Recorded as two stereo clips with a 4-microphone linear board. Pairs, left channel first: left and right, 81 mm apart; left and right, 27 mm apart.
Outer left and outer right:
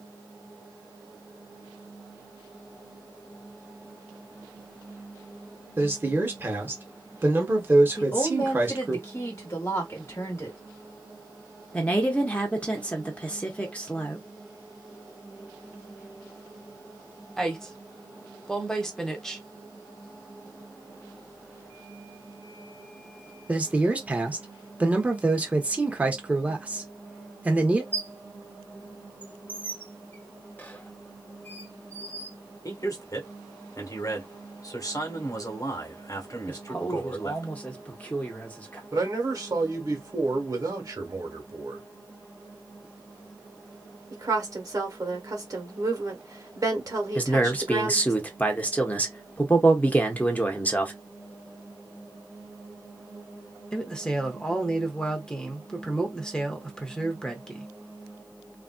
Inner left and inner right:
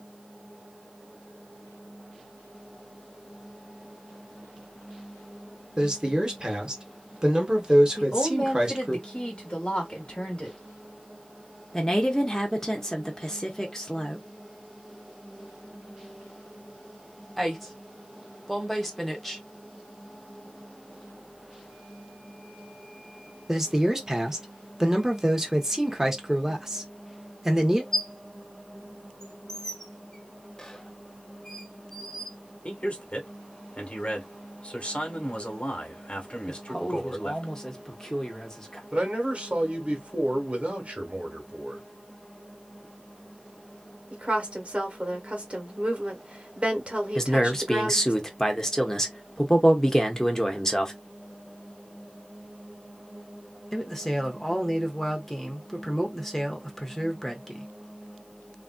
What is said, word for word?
But as the years passed, the number of those who had seen Christ grew. The old man fitted the key to the lock and turned it. The native inhabitants of the Pacific Slope. Eight. Bombay spinach. But as the years passed, the number of those who had seen Christ grew less, and the need. Here's the bit, and he read, Sir Simon was alive after Mister Gore was left. Almost as peculiar as his. But I never saw you before without your mortar board. He crossed himself with an accustomed movement, bent till he. His nerves being soothed by the stillness, Popopo began to enjoy himself. Limit the sale of all native wild game, but promote the sale of preserved bred game.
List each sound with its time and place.
5.8 s a man speaking: 25° right (ahead or behind), 1.0 m
8.0 s a woman speaking: 40° left (ahead or behind), 1.3 m
11.7 s a woman speaking: 20° left (ahead or behind), 0.7 m
17.4 s a woman speaking: 5° left (ahead or behind), 0.9 m
23.5 s a man speaking: 15° right (ahead or behind), 0.9 m
27.9 s a squeak: 20° left (ahead or behind), 0.7 m
32.6 s a man speaking: 45° left (ahead or behind), 1.1 m
36.5 s a man speaking: 20° left (ahead or behind), 0.9 m
38.9 s a man speaking: 50° right (ahead or behind), 1.2 m
44.1 s a woman speaking: 50° right (ahead or behind), 1.1 m
47.1 s a man speaking: 20° left (ahead or behind), 0.7 m
53.7 s a man speaking: 10° left (ahead or behind), 0.9 m